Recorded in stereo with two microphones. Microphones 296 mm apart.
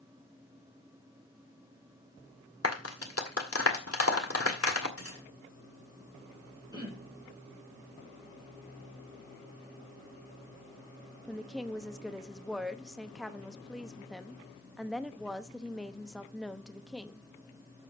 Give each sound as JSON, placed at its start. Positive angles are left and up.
{"t": 2.6, "sound": "a clap", "side_deg": 55, "distance_m": 1.8}
{"t": 5.0, "sound": "a gunshot", "side_deg": 55, "distance_m": 5.5}
{"t": 6.7, "sound": "throat clearing", "side_deg": -15, "distance_m": 5.5}
{"t": 11.3, "sound": "a woman speaking", "side_deg": 0, "distance_m": 0.8}